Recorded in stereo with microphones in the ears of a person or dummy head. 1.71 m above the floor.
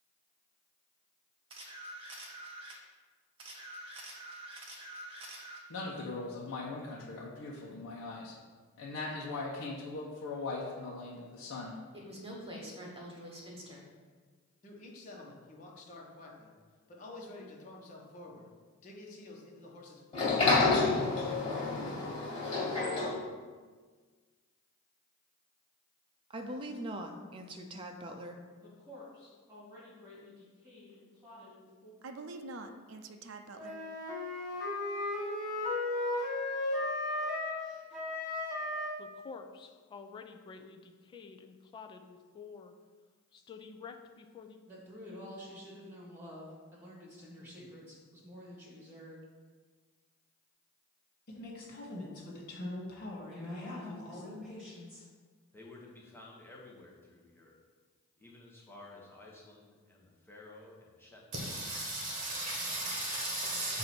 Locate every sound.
1.5 s a camera shutter: 30° right (ahead or behind), 0.7 m
5.7 s a man speaking: 65° left (ahead or behind), 0.9 m
11.9 s a woman speaking: 30° right (ahead or behind), 1.3 m
14.6 s a man speaking: 40° left (ahead or behind), 1.4 m
20.1 s a sliding door: 30° left (ahead or behind), 2.5 m
26.3 s a woman speaking: 35° right (ahead or behind), 0.7 m
28.6 s a woman speaking: 10° right (ahead or behind), 2.5 m
32.0 s a woman speaking: 70° right (ahead or behind), 0.6 m
33.6 s a flute: centre (ahead or behind), 2 m
39.0 s a woman speaking: 25° left (ahead or behind), 0.5 m
44.7 s a woman speaking: 15° right (ahead or behind), 1.7 m
51.3 s a woman speaking: 50° left (ahead or behind), 2.0 m
53.3 s a woman speaking: 5° right (ahead or behind), 2.5 m
55.5 s a man speaking: 10° left (ahead or behind), 1.2 m
61.3 s singing: 40° right (ahead or behind), 1.3 m